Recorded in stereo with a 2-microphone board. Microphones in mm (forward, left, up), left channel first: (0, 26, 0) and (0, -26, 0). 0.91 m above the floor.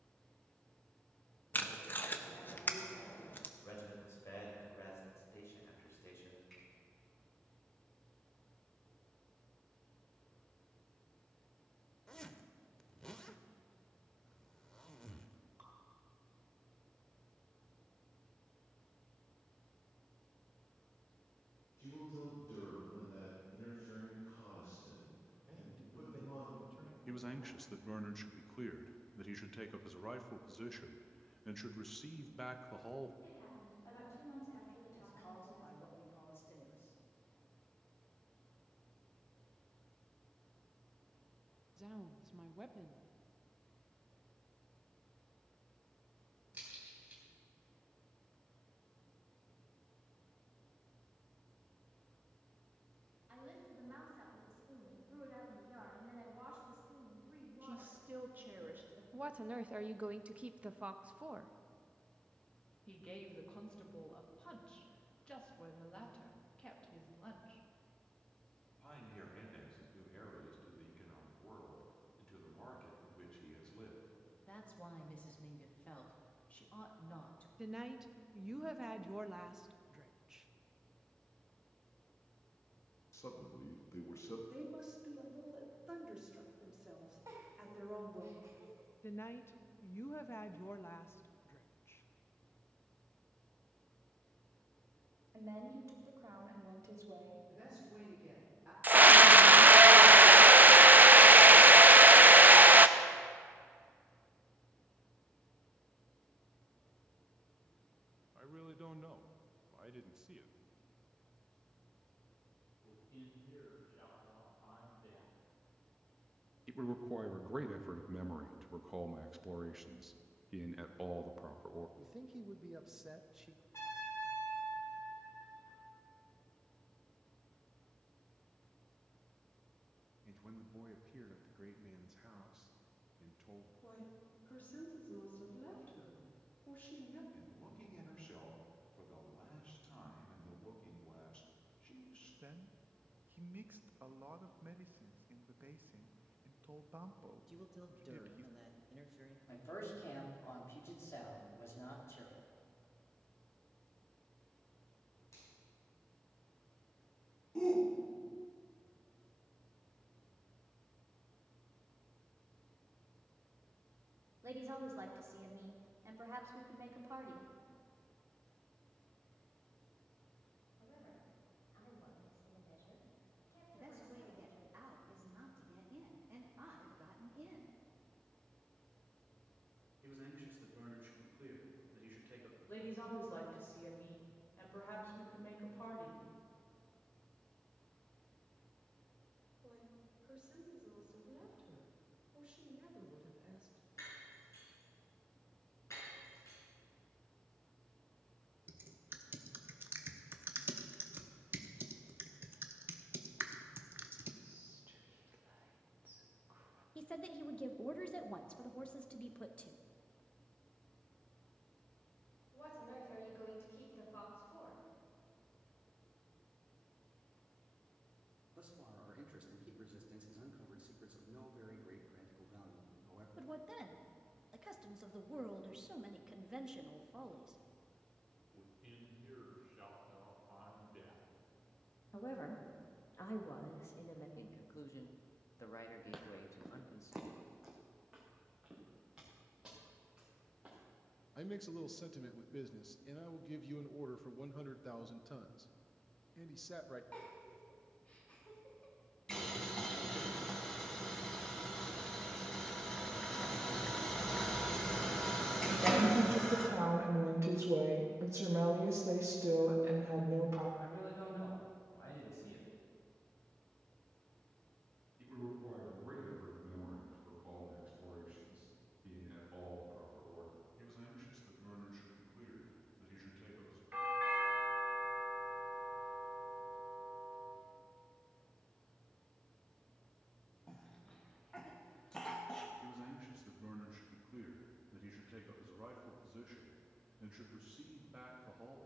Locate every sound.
1.5 s tape being pulled: 40° left (ahead or behind), 0.7 m
3.6 s a man speaking: 65° left (ahead or behind), 4 m
6.5 s a finger snap: 5° left (ahead or behind), 6.5 m
12.1 s a zipper: 15° left (ahead or behind), 0.6 m
15.6 s dripping: 40° right (ahead or behind), 2.5 m
21.8 s a man speaking: 70° left (ahead or behind), 4 m
25.5 s a man speaking: 15° right (ahead or behind), 2.5 m
27.1 s a man speaking: 5° left (ahead or behind), 0.7 m
33.2 s a woman speaking: 85° left, 5.5 m
35.0 s a man speaking: 50° left (ahead or behind), 2.5 m
41.8 s a woman speaking: 10° right (ahead or behind), 0.6 m
46.5 s a crack: 30° right (ahead or behind), 3.5 m
53.3 s a woman speaking: 20° right (ahead or behind), 5.5 m
57.6 s a woman speaking: 40° right (ahead or behind), 1.8 m
59.1 s a woman speaking: 25° right (ahead or behind), 0.6 m
62.9 s a woman speaking: 20° left (ahead or behind), 1.5 m
68.7 s a man speaking: 15° left (ahead or behind), 2.5 m
74.4 s a woman speaking: 25° left (ahead or behind), 1.5 m
77.6 s a woman speaking: 10° right (ahead or behind), 0.7 m
83.1 s a man speaking: 70° left (ahead or behind), 1.1 m
84.5 s a woman speaking: 15° right (ahead or behind), 2.5 m
87.3 s a giggle: 70° right (ahead or behind), 2 m
89.0 s a woman speaking: 50° left (ahead or behind), 0.6 m
95.3 s a woman speaking: 80° right, 1.8 m
97.5 s a woman speaking: 10° right (ahead or behind), 3 m
98.8 s a scream: 35° right (ahead or behind), 0.5 m
108.3 s a man speaking: 15° right (ahead or behind), 0.6 m
112.8 s a man speaking: 75° left (ahead or behind), 3.5 m
116.7 s a man speaking: 5° right (ahead or behind), 0.7 m
122.0 s a man speaking: 10° right (ahead or behind), 0.7 m
123.7 s a trumpet: 65° left (ahead or behind), 4 m
130.2 s a man speaking: 10° right (ahead or behind), 0.7 m
133.8 s a woman speaking: 35° left (ahead or behind), 2.5 m
137.3 s a man speaking: 20° left (ahead or behind), 2.5 m
142.4 s a man speaking: 40° right (ahead or behind), 0.6 m
147.5 s a man speaking: 5° right (ahead or behind), 0.8 m
149.5 s a man speaking: 60° left (ahead or behind), 2 m
155.3 s a finger snap: 85° left, 6 m
157.6 s a shout: 15° left (ahead or behind), 0.5 m
164.4 s a woman speaking: 60° right (ahead or behind), 1.8 m
170.8 s a woman speaking: 80° left, 5 m
173.7 s a woman speaking: 40° right (ahead or behind), 1.6 m
180.0 s a man speaking: 35° right (ahead or behind), 4.5 m
182.7 s a woman speaking: 45° left (ahead or behind), 4 m
189.6 s a woman speaking: 20° right (ahead or behind), 3.5 m
194.0 s breaking glass: 85° left, 5 m
198.7 s typing on a keyboard: 45° right (ahead or behind), 0.7 m
204.4 s whispering: 40° right (ahead or behind), 0.8 m
206.9 s a woman speaking: 20° left (ahead or behind), 0.8 m
212.5 s a woman speaking: 50° left (ahead or behind), 3 m
218.6 s a man speaking: 25° right (ahead or behind), 1.8 m
223.4 s a woman speaking: 10° right (ahead or behind), 1.1 m
228.5 s a man speaking: 10° right (ahead or behind), 3.5 m
232.1 s a woman speaking: 60° left (ahead or behind), 1.4 m
234.4 s a man speaking: 75° left (ahead or behind), 1.0 m
236.1 s footsteps: 10° left (ahead or behind), 1.3 m; by 240.7 s 20° right (ahead or behind), 6.5 m
241.3 s a man speaking: 5° left (ahead or behind), 0.6 m
247.1 s a giggle: 25° left (ahead or behind), 1.7 m
249.3 s boiling: 10° left (ahead or behind), 2 m
255.7 s a woman speaking: 60° right (ahead or behind), 1.6 m
260.8 s a man speaking: 75° left (ahead or behind), 5 m
265.2 s a man speaking: 25° right (ahead or behind), 5 m
270.8 s a man speaking: 5° left (ahead or behind), 4.5 m
273.9 s a doorbell: 30° right (ahead or behind), 5.5 m
280.7 s a cough: 15° left (ahead or behind), 0.8 m
282.8 s a man speaking: 20° right (ahead or behind), 1.3 m